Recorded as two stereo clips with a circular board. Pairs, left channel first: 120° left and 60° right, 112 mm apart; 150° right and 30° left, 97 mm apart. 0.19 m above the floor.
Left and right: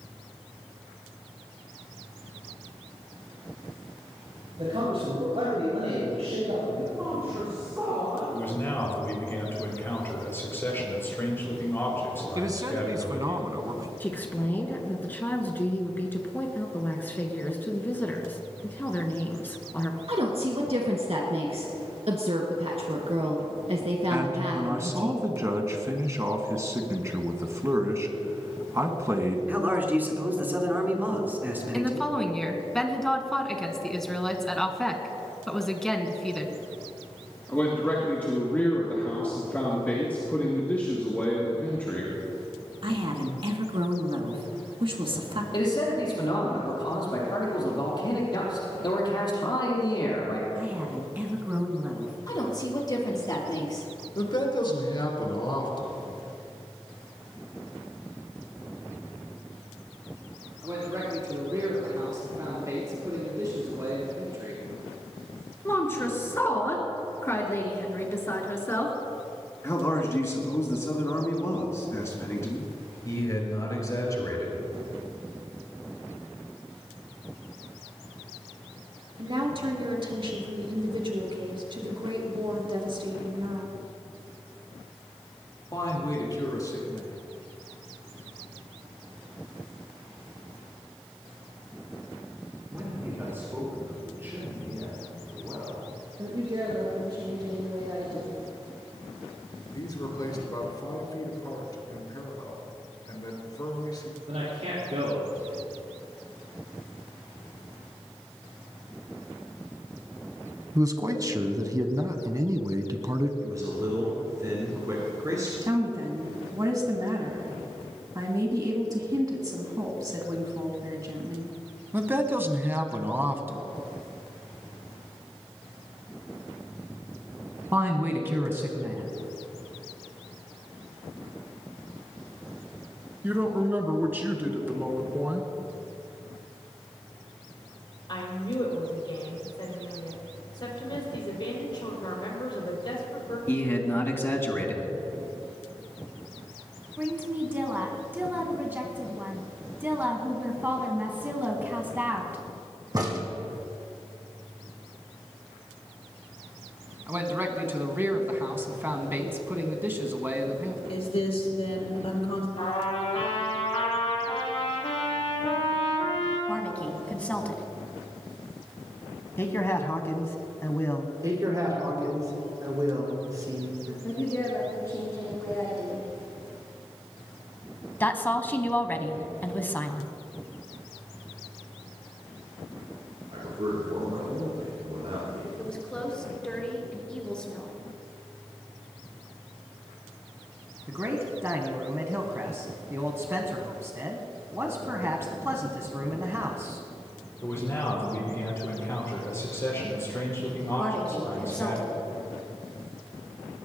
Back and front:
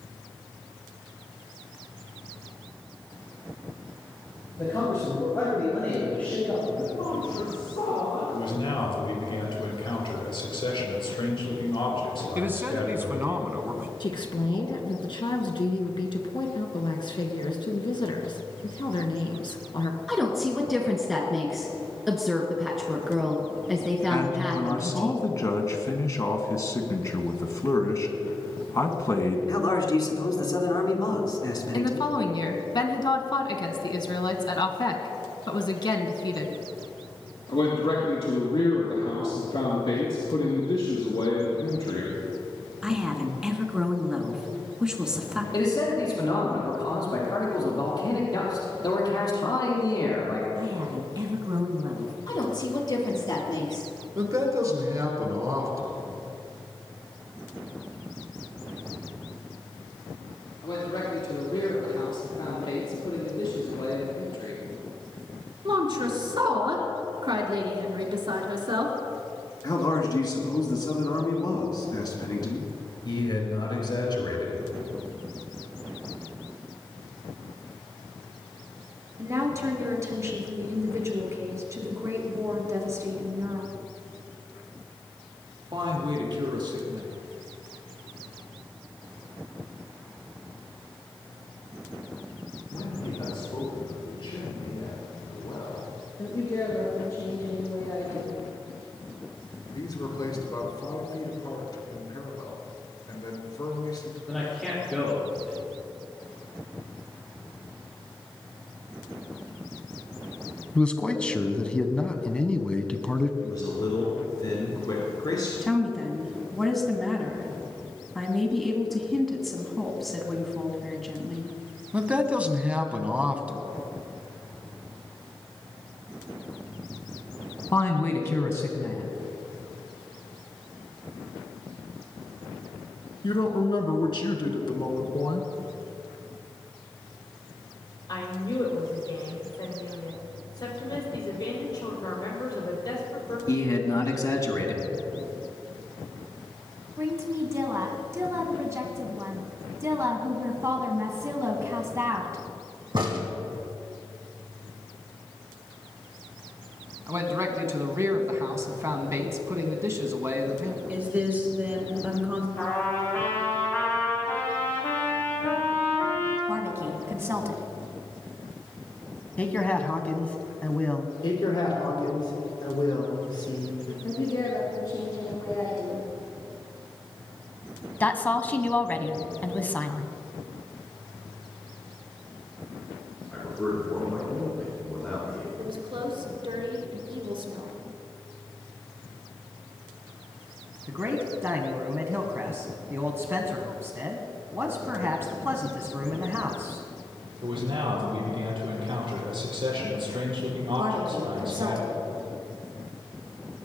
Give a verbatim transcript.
The cumbersome were utterly unable to shake up the It was now that we began to encounter a succession of strange-looking objects. It is said these phenomena were... She explained that the child's duty would be to point out the wax figures to the visitors and tell their names. Our... I don't see what difference that makes, observed the patchwork girl, as they found and the pattern. When I saw the judge finish off his signature with a flourish, I played... How large do you suppose the Southern Army was? Asked Bennington. In the following year, Ben-Hadad fought against the Israelites at Afek, but was again defeated. I went directly to the rear of the house and found Bates putting the dishes away in the pantry. I have an ever-growing loaf, which will suffice. It is said that these phenomena were caused by particles of volcanic dust that were cast high in the air by... I have an ever-growing loaf. I don't see what difference that makes. But that doesn't happen often. I went directly to the rear of the house and found Bates putting the dishes away in the pantry. Montresor, cried Lady Henry beside herself. How large do you suppose the Southern Army was? Asked Bennington. He had not exaggerated. Now turn your attention from the individual case to the great war devastating Europe. Fine way to cure a sick man. Don't you dare let them change any way I do. These were placed about five feet apart in parallel, and then firmly seated. Then I can't go. He was quite sure that he had not in any way departed. It was a little, thin, quick, graceful. Tell me then, what is the matter? I may be able to hint at some hope, said Wingfold very gently. But that doesn't happen often. Fine way to cure a sick man. You don't remember what you did at the moment, boy? I knew it was a game, said Julian. Septimus, these abandoned children are members of a desperate group. He had not exaggerated. Bring to me Dilla, Dilla the rejected one, Dilla whom her father Massilo cast out. I went directly to the rear of the house and found Bates putting the dishes away in the pantry. Is this then unconstitutional? Barbecue, consulted. Take your hat, Hawkins. I will. Take your hat, Hawkins. I will. See. Don't you dare let them change any way I do. That's all she knew already, and was silent. I prefer to form my own opinion without me. It was close, dirty, and evil smelling. The great dining room at Hillcrest, the old Spencer homestead, was perhaps the pleasantest room in the house. It was now that we began to encounter a succession of strange-looking objects.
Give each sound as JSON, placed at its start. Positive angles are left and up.
{"t": 4.6, "sound": "a man speaking", "azimuth_deg": -95, "distance_m": 6.0}
{"t": 6.9, "sound": "a woman speaking", "azimuth_deg": -125, "distance_m": 5.5}
{"t": 8.3, "sound": "a man speaking", "azimuth_deg": -170, "distance_m": 4.5}
{"t": 12.3, "sound": "a man speaking", "azimuth_deg": -25, "distance_m": 1.4}
{"t": 14.0, "sound": "a woman speaking", "azimuth_deg": -170, "distance_m": 2.0}
{"t": 20.1, "sound": "a woman speaking", "azimuth_deg": -60, "distance_m": 2.0}
{"t": 24.1, "sound": "a man speaking", "azimuth_deg": -110, "distance_m": 1.8}
{"t": 29.5, "sound": "a man speaking", "azimuth_deg": -125, "distance_m": 2.5}
{"t": 31.7, "sound": "a woman speaking", "azimuth_deg": -155, "distance_m": 1.7}
{"t": 37.5, "sound": "a man speaking", "azimuth_deg": -165, "distance_m": 3.0}
{"t": 42.8, "sound": "a woman speaking", "azimuth_deg": -50, "distance_m": 2.5}
{"t": 45.5, "sound": "a man speaking", "azimuth_deg": 165, "distance_m": 4.5}
{"t": 50.5, "sound": "a woman speaking", "azimuth_deg": 5, "distance_m": 1.9}
{"t": 52.3, "sound": "a woman speaking", "azimuth_deg": 170, "distance_m": 4.0}
{"t": 54.1, "sound": "a man speaking", "azimuth_deg": 80, "distance_m": 4.0}
{"t": 60.6, "sound": "a man speaking", "azimuth_deg": -120, "distance_m": 4.0}
{"t": 65.7, "sound": "a woman speaking", "azimuth_deg": 55, "distance_m": 3.5}
{"t": 69.6, "sound": "a man speaking", "azimuth_deg": 180, "distance_m": 2.5}
{"t": 73.0, "sound": "a man speaking", "azimuth_deg": 175, "distance_m": 4.5}
{"t": 79.2, "sound": "a woman speaking", "azimuth_deg": -25, "distance_m": 3.5}
{"t": 85.7, "sound": "a woman speaking", "azimuth_deg": 65, "distance_m": 4.5}
{"t": 92.7, "sound": "a man speaking", "azimuth_deg": -125, "distance_m": 4.0}
{"t": 96.2, "sound": "a woman speaking", "azimuth_deg": -100, "distance_m": 3.0}
{"t": 99.7, "sound": "a man speaking", "azimuth_deg": 170, "distance_m": 3.5}
{"t": 104.3, "sound": "a man speaking", "azimuth_deg": -60, "distance_m": 4.5}
{"t": 110.8, "sound": "a man speaking", "azimuth_deg": -80, "distance_m": 1.1}
{"t": 113.4, "sound": "a man speaking", "azimuth_deg": -115, "distance_m": 3.5}
{"t": 115.6, "sound": "a woman speaking", "azimuth_deg": -60, "distance_m": 1.8}
{"t": 121.9, "sound": "a man speaking", "azimuth_deg": -25, "distance_m": 1.2}
{"t": 127.7, "sound": "a woman speaking", "azimuth_deg": -110, "distance_m": 1.3}
{"t": 133.2, "sound": "a woman speaking", "azimuth_deg": -130, "distance_m": 2.0}
{"t": 138.1, "sound": "a woman speaking", "azimuth_deg": 165, "distance_m": 5.5}
{"t": 143.5, "sound": "a man speaking", "azimuth_deg": 180, "distance_m": 2.0}
{"t": 147.0, "sound": "a woman speaking", "azimuth_deg": 0, "distance_m": 1.5}
{"t": 152.9, "sound": "a crack", "azimuth_deg": -5, "distance_m": 3.0}
{"t": 157.1, "sound": "a man speaking", "azimuth_deg": -5, "distance_m": 1.7}
{"t": 160.9, "sound": "a woman speaking", "azimuth_deg": 100, "distance_m": 4.5}
{"t": 162.6, "sound": "a trumpet", "azimuth_deg": 145, "distance_m": 4.5}
{"t": 166.5, "sound": "a woman speaking", "azimuth_deg": 55, "distance_m": 1.7}
{"t": 169.4, "sound": "a man speaking", "azimuth_deg": 155, "distance_m": 1.1}
{"t": 171.2, "sound": "a man speaking", "azimuth_deg": -115, "distance_m": 5.5}
{"t": 174.0, "sound": "a woman speaking", "azimuth_deg": 175, "distance_m": 2.5}
{"t": 178.0, "sound": "a woman speaking", "azimuth_deg": 165, "distance_m": 1.0}
{"t": 183.3, "sound": "a man speaking", "azimuth_deg": -75, "distance_m": 4.0}
{"t": 185.6, "sound": "a woman speaking", "azimuth_deg": 40, "distance_m": 3.5}
{"t": 190.9, "sound": "a man speaking", "azimuth_deg": -15, "distance_m": 1.3}
{"t": 197.4, "sound": "a man speaking", "azimuth_deg": 55, "distance_m": 5.5}
{"t": 200.8, "sound": "a woman speaking", "azimuth_deg": 40, "distance_m": 4.0}